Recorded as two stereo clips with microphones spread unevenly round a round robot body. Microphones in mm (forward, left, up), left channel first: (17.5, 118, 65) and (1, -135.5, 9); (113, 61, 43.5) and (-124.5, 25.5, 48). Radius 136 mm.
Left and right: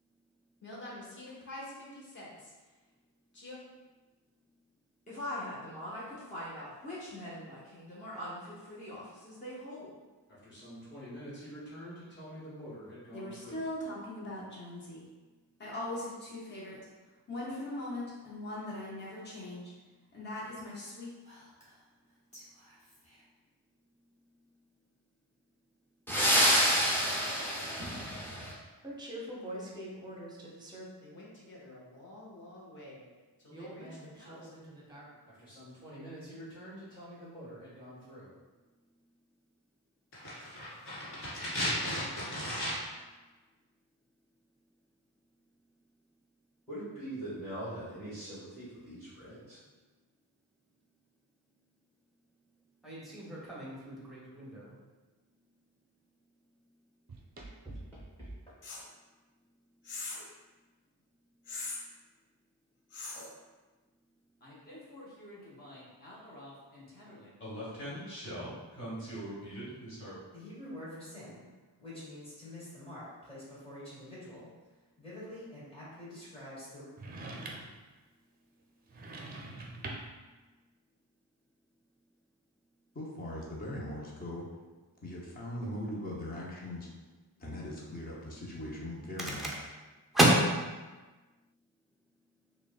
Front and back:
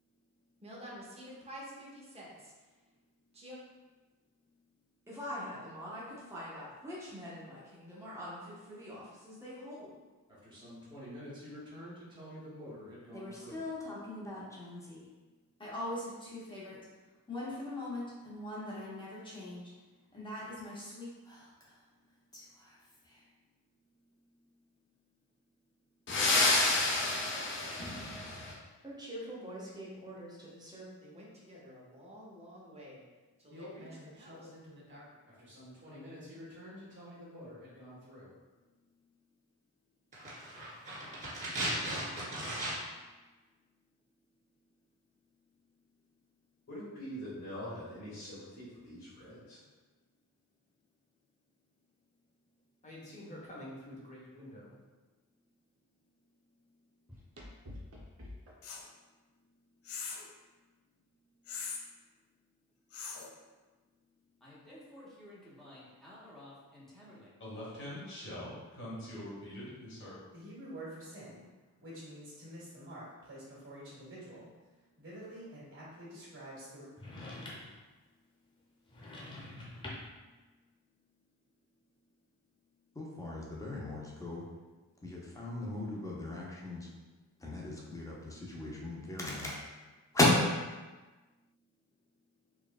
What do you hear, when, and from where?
0.6 s a woman speaking: 130° left, 1.0 m
5.1 s a woman speaking: 125° left, 0.9 m
10.3 s a man speaking: 125° left, 1.6 m
13.1 s a woman speaking: 70° left, 0.9 m
15.6 s a woman speaking: 55° left, 1.0 m
21.2 s whispering: 40° left, 1.1 m
26.1 s breathing: 5° right, 0.8 m
28.8 s a woman speaking: 110° right, 0.8 m
31.0 s a man speaking: 130° left, 1.1 m
33.5 s a man speaking: 150° right, 1.0 m
35.3 s a man speaking: 165° left, 1.6 m
40.1 s tearing paper: 130° left, 1.5 m
46.7 s a man speaking: straight ahead, 2.0 m
52.8 s a man speaking: 25° right, 1.0 m
57.1 s running footsteps: 80° right, 0.5 m; by 58.5 s 155° left, 2.0 m
58.6 s a whoosh: 40° left, 0.5 m
64.4 s a man speaking: 90° left, 1.0 m
67.4 s a man speaking: 40° left, 1.8 m
70.3 s a man speaking: 160° left, 2.0 m
77.0 s a drawer: 60° right, 0.6 m
83.0 s a man speaking: 60° left, 0.8 m
89.2 s a rattle: 45° right, 0.5 m